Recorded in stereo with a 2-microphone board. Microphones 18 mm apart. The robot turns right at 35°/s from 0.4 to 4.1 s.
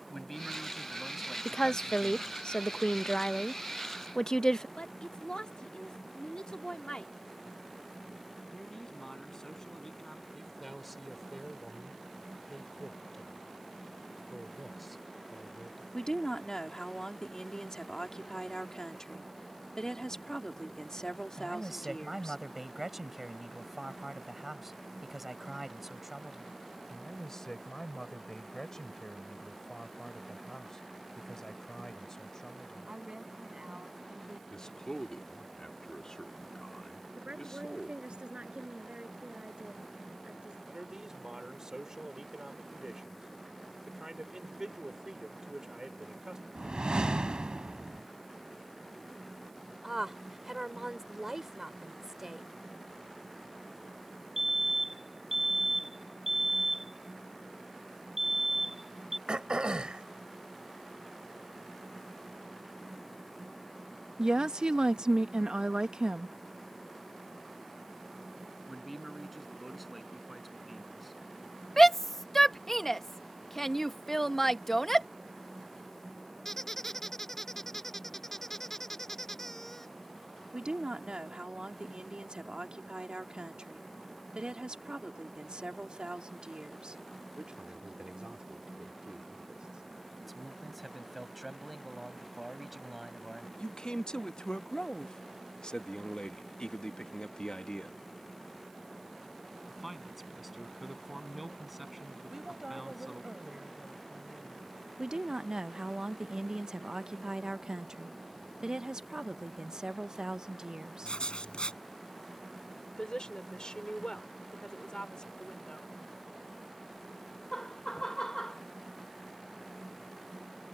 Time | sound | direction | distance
0.1 | a man speaking | 165° left | ?
1.4 | a woman speaking | 30° left (ahead or behind) | ?
4.8 | a woman speaking | 65° left (ahead or behind) | ?
8.5 | a man speaking | 30° left (ahead or behind) | ?
10.3 | a man speaking | 5° left (ahead or behind) | ?
15.9 | a woman speaking | 40° left (ahead or behind) | ?
21.4 | a man speaking | 10° right (ahead or behind) | ?
26.9 | a man speaking | 25° left (ahead or behind) | ?
32.9 | a woman speaking | 50° right (ahead or behind) | ?
34.5 | a man speaking | 40° left (ahead or behind) | ?
37.1 | a woman speaking | 85° right | ?
40.7 | a man speaking | 35° right (ahead or behind) | ?
46.5 | a whoosh | 65° right (ahead or behind) | ?
49.8 | a woman speaking | 25° right (ahead or behind) | ?
54.4 | a fire alarm | 15° right (ahead or behind) | ?
59.3 | throat clearing | 70° right (ahead or behind) | ?
64.2 | a woman speaking | 60° right (ahead or behind) | ?
68.7 | a man speaking | 5° left (ahead or behind) | ?
71.8 | a shout | 20° left (ahead or behind) | ?
76.5 | a squeak | 20° left (ahead or behind) | ?
80.5 | a woman speaking | 75° right (ahead or behind) | ?
87.4 | a man speaking | 75° right (ahead or behind) | ?
90.2 | a man speaking | centre (ahead or behind) | ?
93.6 | a man speaking | 60° left (ahead or behind) | ?
99.7 | a man speaking | 5° right (ahead or behind) | ?
102.3 | a woman speaking | 25° right (ahead or behind) | ?
105.0 | a woman speaking | 50° right (ahead or behind) | ?
111.0 | writing | 85° left | ?
112.9 | a woman speaking | 55° left (ahead or behind) | ?
117.5 | laughter | 40° left (ahead or behind) | ?